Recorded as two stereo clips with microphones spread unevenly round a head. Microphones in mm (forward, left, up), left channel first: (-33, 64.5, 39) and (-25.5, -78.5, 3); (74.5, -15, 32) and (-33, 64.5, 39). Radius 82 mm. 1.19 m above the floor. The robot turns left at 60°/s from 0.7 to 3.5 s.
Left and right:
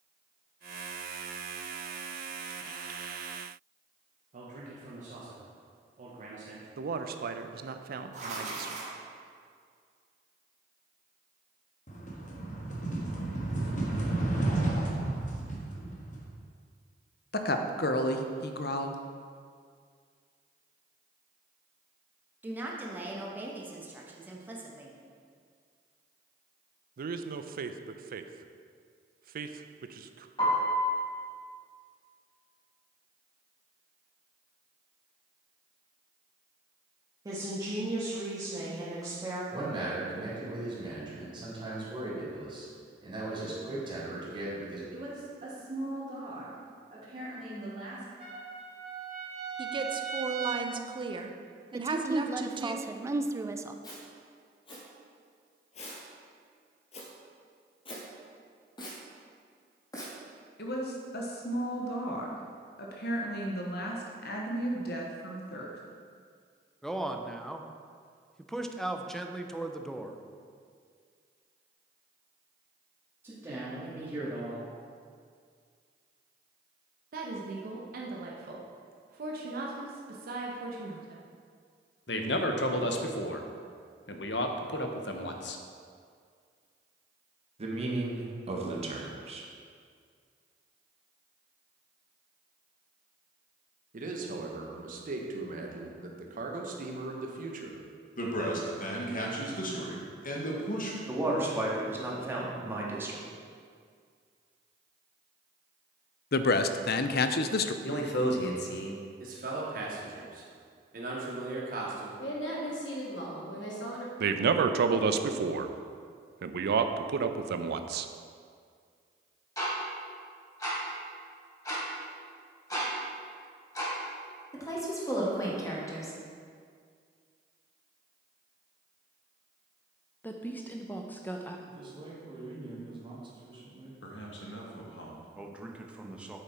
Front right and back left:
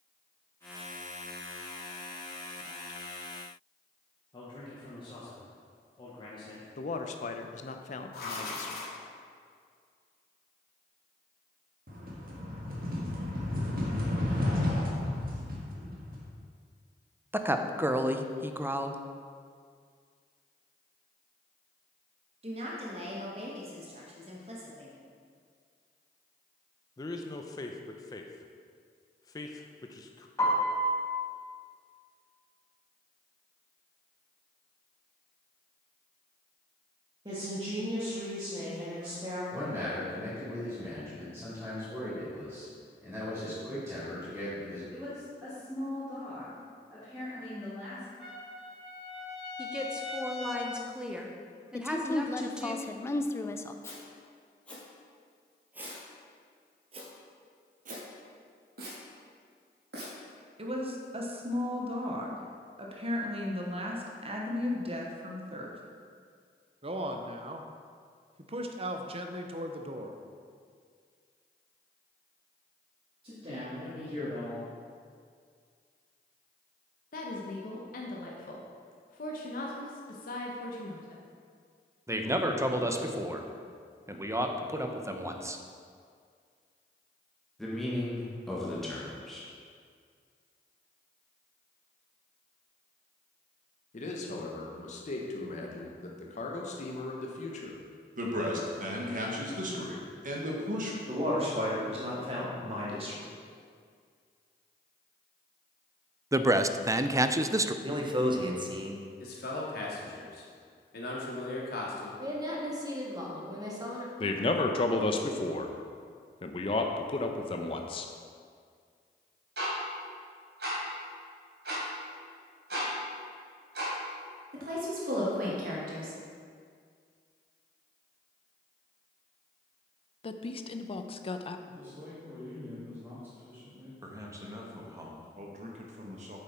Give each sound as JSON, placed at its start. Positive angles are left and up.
{"t": 4.3, "sound": "a man speaking", "azimuth_deg": -90, "distance_m": 1.4}
{"t": 6.8, "sound": "a man speaking", "azimuth_deg": -75, "distance_m": 0.7}
{"t": 8.1, "sound": "writing", "azimuth_deg": -40, "distance_m": 2.0}
{"t": 11.9, "sound": "a rattle", "azimuth_deg": 130, "distance_m": 1.4}
{"t": 17.3, "sound": "a woman speaking", "azimuth_deg": 65, "distance_m": 0.7}
{"t": 22.4, "sound": "a woman speaking", "azimuth_deg": -165, "distance_m": 1.1}
{"t": 27.0, "sound": "a man speaking", "azimuth_deg": -105, "distance_m": 0.6}
{"t": 30.4, "sound": "a piano", "azimuth_deg": 35, "distance_m": 3.5}
{"t": 37.2, "sound": "a woman speaking", "azimuth_deg": -155, "distance_m": 1.6}
{"t": 39.5, "sound": "a man speaking", "azimuth_deg": -140, "distance_m": 3.5}
{"t": 44.9, "sound": "a woman speaking", "azimuth_deg": -130, "distance_m": 3.0}
{"t": 48.2, "sound": "a trumpet", "azimuth_deg": -130, "distance_m": 3.5}
{"t": 49.6, "sound": "a woman speaking", "azimuth_deg": -130, "distance_m": 0.8}
{"t": 51.7, "sound": "a woman speaking", "azimuth_deg": -85, "distance_m": 0.5}
{"t": 53.8, "sound": "footsteps", "azimuth_deg": 35, "distance_m": 3.0}
{"t": 60.6, "sound": "a woman speaking", "azimuth_deg": 100, "distance_m": 1.1}
{"t": 66.8, "sound": "a man speaking", "azimuth_deg": -170, "distance_m": 0.8}
{"t": 73.2, "sound": "a man speaking", "azimuth_deg": -160, "distance_m": 2.0}
{"t": 77.1, "sound": "a woman speaking", "azimuth_deg": -65, "distance_m": 1.1}
{"t": 82.1, "sound": "a man speaking", "azimuth_deg": 75, "distance_m": 0.9}
{"t": 87.6, "sound": "a man speaking", "azimuth_deg": -125, "distance_m": 1.6}
{"t": 93.9, "sound": "a man speaking", "azimuth_deg": -70, "distance_m": 1.3}
{"t": 98.2, "sound": "a man speaking", "azimuth_deg": 125, "distance_m": 1.8}
{"t": 101.0, "sound": "a man speaking", "azimuth_deg": -160, "distance_m": 2.0}
{"t": 106.3, "sound": "a man speaking", "azimuth_deg": 75, "distance_m": 0.5}
{"t": 107.8, "sound": "a man speaking", "azimuth_deg": 90, "distance_m": 1.3}
{"t": 109.2, "sound": "a man speaking", "azimuth_deg": -50, "distance_m": 2.0}
{"t": 112.2, "sound": "a woman speaking", "azimuth_deg": 80, "distance_m": 2.0}
{"t": 114.2, "sound": "a man speaking", "azimuth_deg": -95, "distance_m": 0.7}
{"t": 119.6, "sound": "ticking", "azimuth_deg": 155, "distance_m": 3.0}
{"t": 124.5, "sound": "a woman speaking", "azimuth_deg": 165, "distance_m": 2.5}
{"t": 130.2, "sound": "a woman speaking", "azimuth_deg": 10, "distance_m": 0.7}
{"t": 131.7, "sound": "a man speaking", "azimuth_deg": -140, "distance_m": 2.5}
{"t": 134.0, "sound": "a man speaking", "azimuth_deg": 75, "distance_m": 1.7}
{"t": 135.3, "sound": "a man speaking", "azimuth_deg": -170, "distance_m": 0.9}